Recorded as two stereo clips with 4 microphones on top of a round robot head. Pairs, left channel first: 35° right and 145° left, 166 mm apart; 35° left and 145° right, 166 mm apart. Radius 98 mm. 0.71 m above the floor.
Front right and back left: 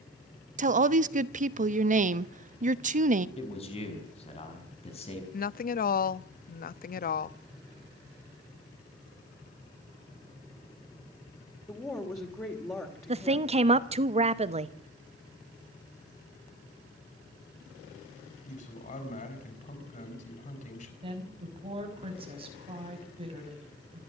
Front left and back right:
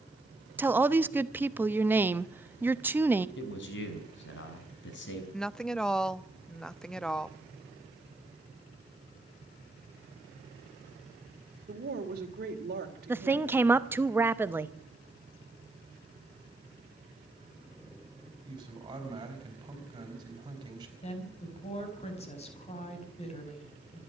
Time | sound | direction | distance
0.6 | a woman speaking | 140° left | 0.9 m
3.4 | a man speaking | 20° left | 6 m
5.3 | a woman speaking | 50° right | 0.7 m
11.7 | a woman speaking | 110° right | 2.5 m
13.1 | a woman speaking | 145° left | 1.1 m
18.4 | a man speaking | 80° right | 6 m
21.0 | a woman speaking | 85° left | 6 m